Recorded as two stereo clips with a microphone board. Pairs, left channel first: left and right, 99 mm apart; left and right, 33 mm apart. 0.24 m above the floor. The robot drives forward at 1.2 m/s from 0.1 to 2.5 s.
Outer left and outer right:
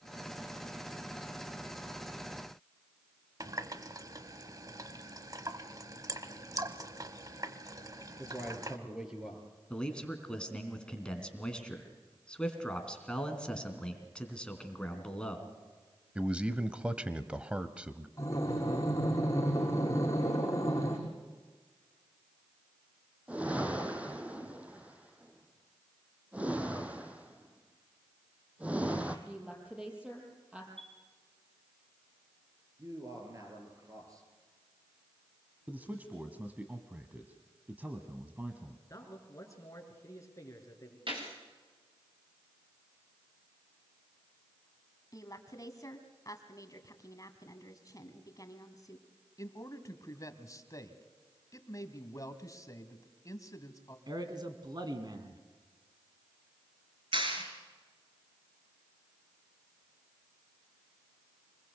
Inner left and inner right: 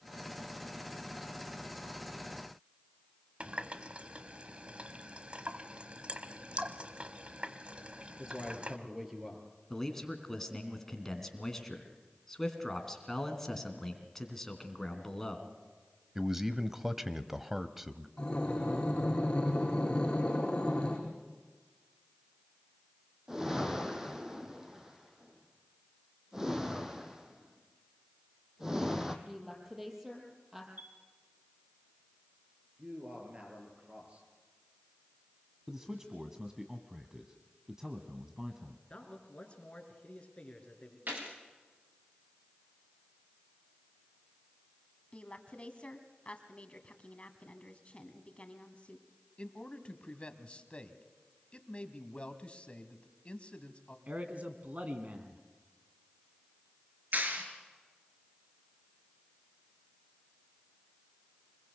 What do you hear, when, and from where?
3.4 s a running tap: 40° right (ahead or behind), 1.1 m
8.2 s a man speaking: 10° right (ahead or behind), 5 m
9.7 s a man speaking: 10° left (ahead or behind), 3 m
16.1 s a man speaking: 10° right (ahead or behind), 1.0 m
18.2 s breathing: 30° left (ahead or behind), 5 m
23.3 s a whoosh: 15° right (ahead or behind), 1.7 m
29.3 s a woman speaking: 10° right (ahead or behind), 5.5 m
30.8 s a chime: 70° right (ahead or behind), 3.5 m
32.8 s a man speaking: 35° right (ahead or behind), 5 m
35.7 s a man speaking: 15° right (ahead or behind), 1.3 m
38.9 s a man speaking: 35° left (ahead or behind), 4 m
41.1 s a gunshot: 60° right (ahead or behind), 6 m
45.1 s a woman speaking: 35° left (ahead or behind), 2.0 m
49.4 s a man speaking: 35° left (ahead or behind), 1.5 m
54.1 s a man speaking: 45° right (ahead or behind), 2 m
57.1 s a clap: 55° right (ahead or behind), 3.5 m